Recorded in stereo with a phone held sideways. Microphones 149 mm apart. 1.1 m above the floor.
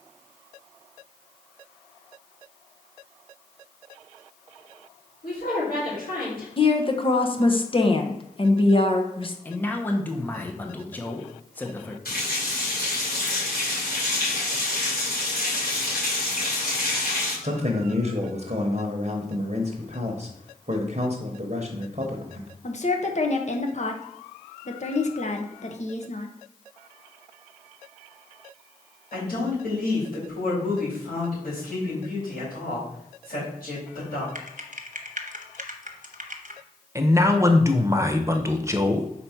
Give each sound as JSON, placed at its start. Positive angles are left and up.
{"t": 5.2, "sound": "a woman speaking", "side_deg": 85, "distance_m": 3.5}
{"t": 6.6, "sound": "a woman speaking", "side_deg": 35, "distance_m": 0.8}
{"t": 9.4, "sound": "a man speaking", "side_deg": 10, "distance_m": 0.9}
{"t": 12.1, "sound": "a running tap", "side_deg": 85, "distance_m": 3.0}
{"t": 17.4, "sound": "a man speaking", "side_deg": -50, "distance_m": 0.9}
{"t": 22.6, "sound": "a woman speaking", "side_deg": 50, "distance_m": 0.9}
{"t": 29.1, "sound": "a man speaking", "side_deg": 75, "distance_m": 3.5}
{"t": 34.4, "sound": "typing on a keyboard", "side_deg": -60, "distance_m": 0.9}
{"t": 37.0, "sound": "a man speaking", "side_deg": -20, "distance_m": 0.8}